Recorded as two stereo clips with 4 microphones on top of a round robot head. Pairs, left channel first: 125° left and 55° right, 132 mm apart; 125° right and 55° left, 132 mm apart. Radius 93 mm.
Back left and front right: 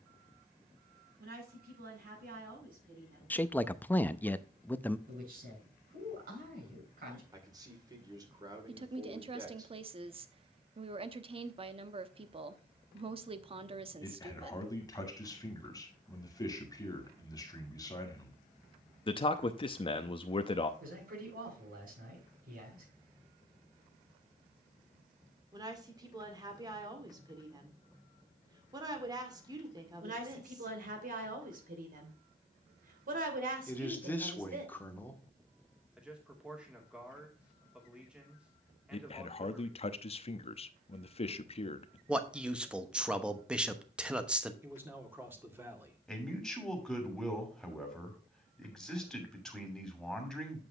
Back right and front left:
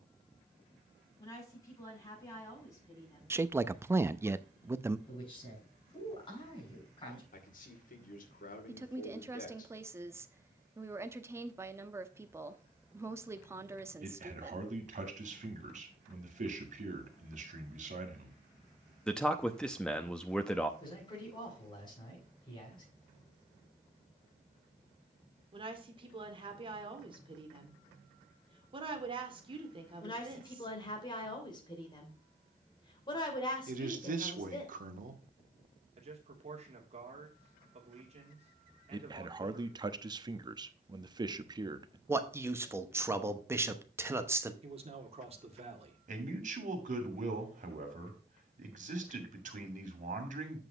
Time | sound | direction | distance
1.2 | a woman speaking | 55° right | 6.5 m
3.3 | a man speaking | 75° left | 0.6 m
5.1 | a man speaking | 70° right | 6.5 m
7.3 | a man speaking | 115° right | 2.5 m
8.7 | a woman speaking | 15° right | 1.0 m
14.0 | a man speaking | 65° left | 2.5 m
19.1 | a man speaking | 155° left | 0.8 m
20.8 | a man speaking | 65° right | 6.5 m
25.5 | a woman speaking | 5° left | 2 m
30.0 | a woman speaking | 65° right | 3 m
33.7 | a man speaking | 50° left | 1.5 m
36.0 | a man speaking | 25° left | 2 m
38.9 | a man speaking | 105° left | 0.9 m
42.1 | a man speaking | 15° left | 1.1 m
44.6 | a man speaking | 20° left | 2 m
46.1 | a man speaking | 40° left | 3 m